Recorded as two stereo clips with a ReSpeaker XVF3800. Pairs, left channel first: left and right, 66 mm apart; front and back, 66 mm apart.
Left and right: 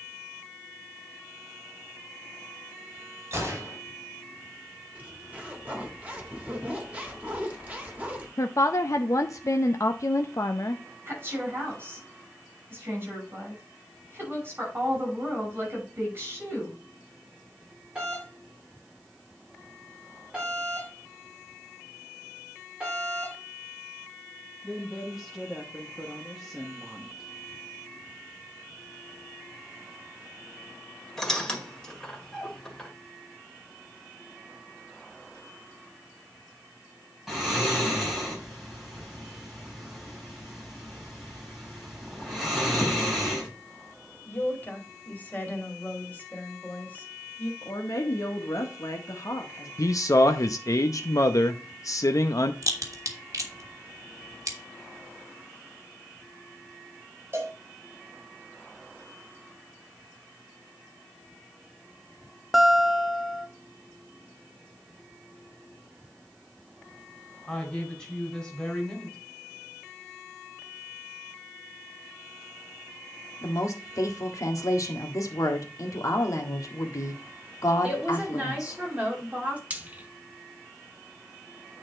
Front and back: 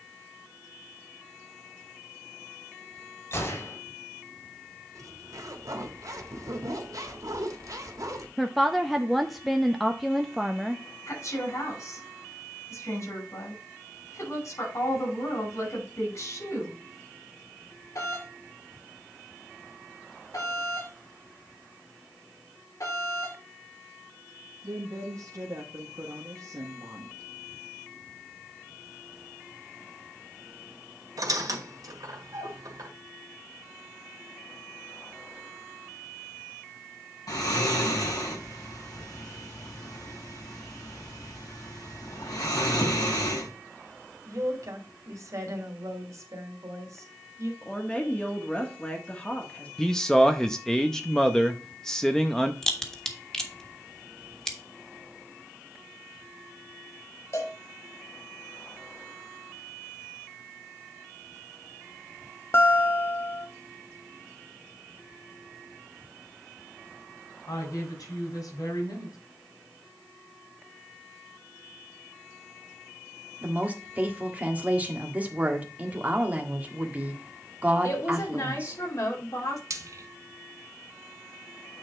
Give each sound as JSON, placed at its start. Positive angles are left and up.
{"t": 3.3, "sound": "a gunshot", "azimuth_deg": -45, "distance_m": 3.5}
{"t": 5.0, "sound": "a zipper", "azimuth_deg": -160, "distance_m": 1.6}
{"t": 8.4, "sound": "a woman speaking", "azimuth_deg": 90, "distance_m": 0.6}
{"t": 11.1, "sound": "a woman speaking", "azimuth_deg": -35, "distance_m": 6.0}
{"t": 17.9, "sound": "a doorbell", "azimuth_deg": -20, "distance_m": 4.5}
{"t": 24.6, "sound": "a woman speaking", "azimuth_deg": -175, "distance_m": 1.5}
{"t": 31.2, "sound": "a squeak", "azimuth_deg": 170, "distance_m": 1.7}
{"t": 37.3, "sound": "snoring", "azimuth_deg": -10, "distance_m": 6.0}
{"t": 44.3, "sound": "a woman speaking", "azimuth_deg": 150, "distance_m": 2.5}
{"t": 47.6, "sound": "a woman speaking", "azimuth_deg": 70, "distance_m": 1.7}
{"t": 49.8, "sound": "a man speaking", "azimuth_deg": 80, "distance_m": 0.6}
{"t": 52.6, "sound": "a crack", "azimuth_deg": -80, "distance_m": 1.5}
{"t": 57.3, "sound": "a cowbell", "azimuth_deg": -35, "distance_m": 4.0}
{"t": 62.5, "sound": "a guitar", "azimuth_deg": -5, "distance_m": 0.6}
{"t": 67.5, "sound": "a woman speaking", "azimuth_deg": 10, "distance_m": 3.5}
{"t": 73.4, "sound": "a woman speaking", "azimuth_deg": 115, "distance_m": 1.5}
{"t": 77.8, "sound": "a woman speaking", "azimuth_deg": -25, "distance_m": 3.0}
{"t": 79.7, "sound": "frying", "azimuth_deg": -155, "distance_m": 0.9}